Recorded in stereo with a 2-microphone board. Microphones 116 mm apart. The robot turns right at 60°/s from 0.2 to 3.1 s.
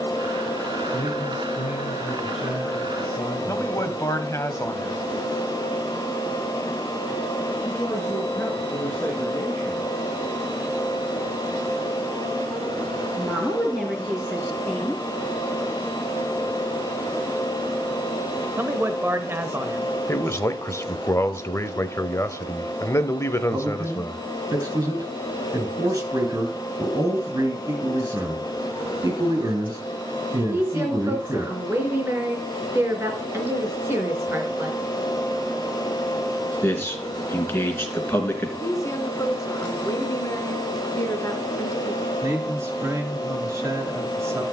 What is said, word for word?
Tell me what barn has on it. Mama would never do such a thing. Tell me what barn has on it. It was like Christopher Quarles to raise my curiosity and then to leave it unsatisfied. Exquisite and Horsebreaker were all three equally silent, equally earnest, and These young folks critical. Are on the way to be married. They're about to enter the serious part of life. This engaged the public. These young folks are on the way to be married. They're about to enter the Nathan sprang on the shed at the supper.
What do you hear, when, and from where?
0.9 s a man speaking: 30° left, 7 m; by 4.0 s 160° left, 7 m
3.5 s a man speaking: 30° left (ahead or behind), 1.9 m
7.7 s a man speaking: 20° left (ahead or behind), 4 m
13.2 s a woman speaking: centre (ahead or behind), 3 m
18.6 s a man speaking: 20° right (ahead or behind), 1.0 m
20.1 s a man speaking: 25° left (ahead or behind), 1.0 m
23.5 s a man speaking: 25° right (ahead or behind), 4 m
30.5 s a woman speaking: 20° right (ahead or behind), 4 m
36.6 s a man speaking: 20° left (ahead or behind), 3 m
38.6 s a woman speaking: 25° left (ahead or behind), 3.5 m
42.2 s a man speaking: 25° right (ahead or behind), 4 m